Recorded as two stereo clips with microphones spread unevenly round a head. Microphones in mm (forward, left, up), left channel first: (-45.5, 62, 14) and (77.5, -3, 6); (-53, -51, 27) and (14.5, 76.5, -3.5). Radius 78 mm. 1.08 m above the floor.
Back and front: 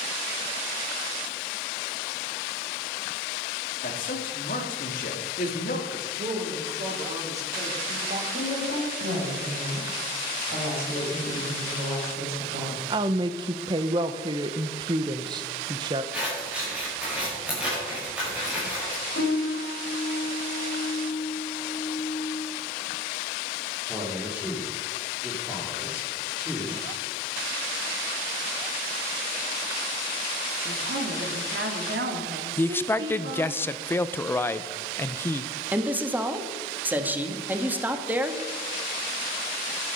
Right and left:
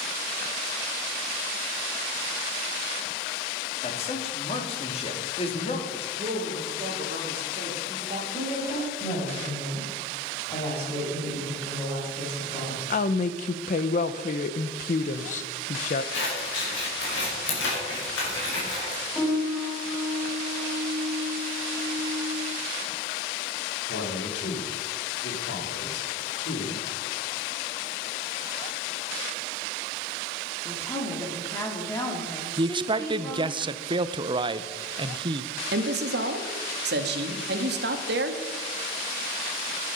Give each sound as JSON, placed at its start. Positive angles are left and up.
{"t": 3.8, "sound": "a man speaking", "azimuth_deg": -170, "distance_m": 2.5}
{"t": 6.2, "sound": "a woman speaking", "azimuth_deg": 10, "distance_m": 3.0}
{"t": 8.3, "sound": "a woman speaking", "azimuth_deg": -60, "distance_m": 5.5}
{"t": 12.9, "sound": "a woman speaking", "azimuth_deg": -80, "distance_m": 0.7}
{"t": 16.1, "sound": "scissors", "azimuth_deg": -110, "distance_m": 5.0}
{"t": 19.1, "sound": "a piano", "azimuth_deg": 170, "distance_m": 5.5}
{"t": 23.9, "sound": "a man speaking", "azimuth_deg": -110, "distance_m": 3.0}
{"t": 30.6, "sound": "a woman speaking", "azimuth_deg": -45, "distance_m": 2.5}
{"t": 32.6, "sound": "a man speaking", "azimuth_deg": 80, "distance_m": 0.6}
{"t": 35.7, "sound": "a man speaking", "azimuth_deg": 50, "distance_m": 1.4}